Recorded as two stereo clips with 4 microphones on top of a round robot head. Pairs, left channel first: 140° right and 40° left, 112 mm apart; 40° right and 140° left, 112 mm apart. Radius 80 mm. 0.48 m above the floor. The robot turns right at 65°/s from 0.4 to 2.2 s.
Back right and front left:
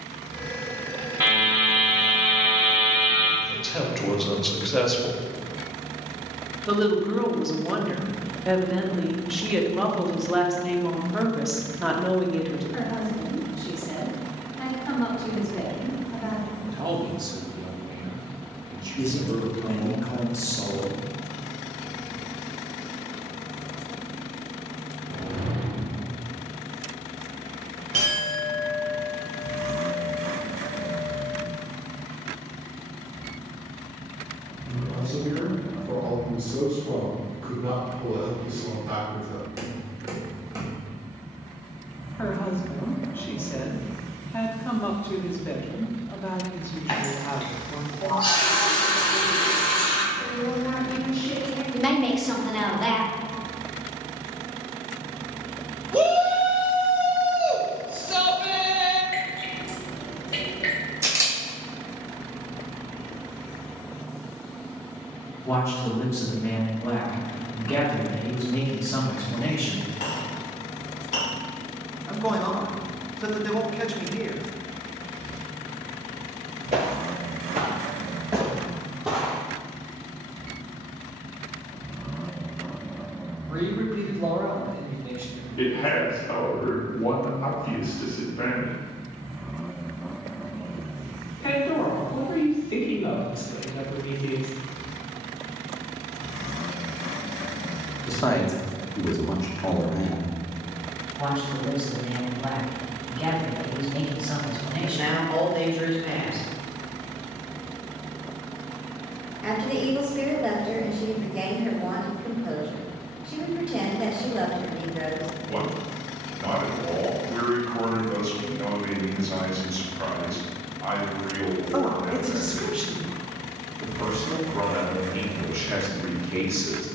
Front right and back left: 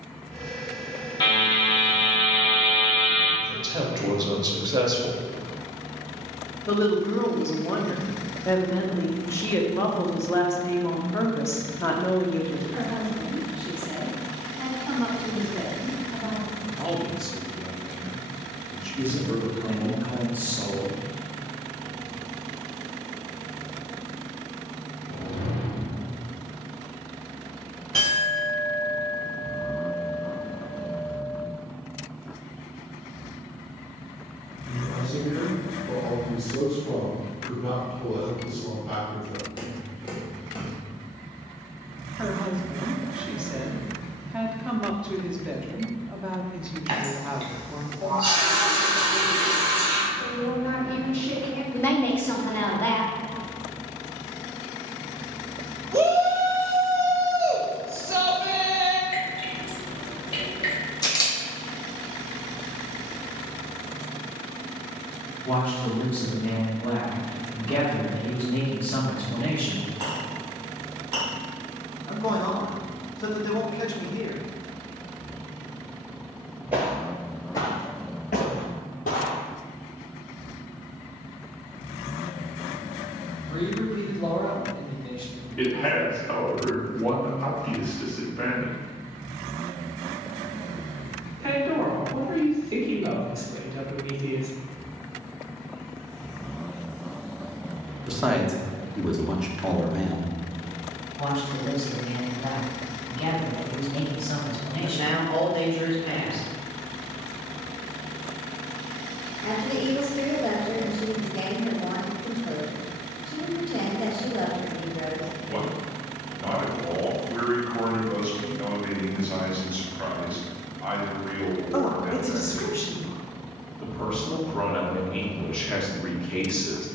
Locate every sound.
1.2 s a buzzer: 25° right, 1.8 m; by 3.3 s 40° left, 1.8 m
3.4 s a man speaking: 130° left, 0.8 m
6.7 s a woman speaking: 45° right, 0.7 m
12.7 s a woman speaking: 155° right, 1.3 m
16.6 s a man speaking: 55° left, 0.9 m
19.0 s a man speaking: 170° right, 0.7 m
25.1 s a whoosh: 5° right, 0.8 m
27.9 s a clink: 45° left, 1.5 m
34.6 s a man speaking: 50° left, 1.8 m
39.6 s knocking: 10° right, 1.2 m
42.2 s a woman speaking: 160° right, 0.7 m
46.9 s a running tap: straight behind, 1.1 m
50.1 s a woman speaking: 100° right, 1.2 m
51.7 s a woman speaking: 50° right, 0.9 m
55.9 s a shout: 100° left, 0.9 m
59.1 s dripping: 80° right, 1.4 m
61.0 s a camera shutter: 10° right, 1.0 m
65.4 s a man speaking: 100° right, 1.3 m
70.0 s a clink: 155° right, 1.9 m
72.1 s a man speaking: 50° right, 0.8 m
76.7 s footsteps: 65° left, 0.8 m; by 79.4 s 50° right, 1.3 m
83.5 s a man speaking: 25° right, 1.2 m
85.6 s a man speaking: 115° right, 2.0 m
91.4 s a woman speaking: 170° right, 1.6 m
98.1 s a man speaking: 140° right, 0.9 m
101.2 s a man speaking: 35° right, 1.6 m
104.8 s a man speaking: 25° right, 1.6 m
109.4 s a woman speaking: 35° right, 1.5 m
115.5 s a man speaking: 75° left, 1.2 m
121.7 s a woman speaking: 30° right, 0.7 m
123.8 s a man speaking: 25° left, 0.9 m